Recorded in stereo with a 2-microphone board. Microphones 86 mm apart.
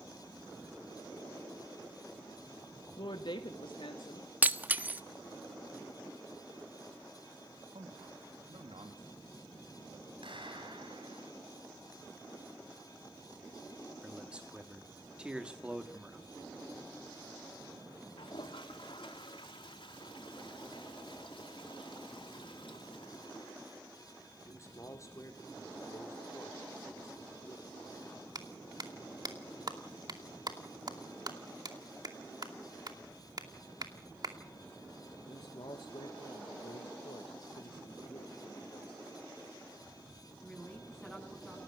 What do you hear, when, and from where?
3.0 s a woman speaking: 55° left (ahead or behind), 1.7 m; by 4.3 s 85° left, 2.5 m
4.4 s breaking glass: 20° right (ahead or behind), 0.9 m
7.7 s a man speaking: 85° right, 2.5 m
10.2 s a clap: 75° right (ahead or behind), 7 m
14.0 s a man speaking: 10° right (ahead or behind), 3 m
18.2 s a toilet flushing: 70° left (ahead or behind), 1.9 m
24.4 s a man speaking: 35° left (ahead or behind), 4 m
28.4 s a clap: 50° right (ahead or behind), 2.5 m
35.3 s a man speaking: 65° left (ahead or behind), 1.9 m
40.4 s a woman speaking: centre (ahead or behind), 10 m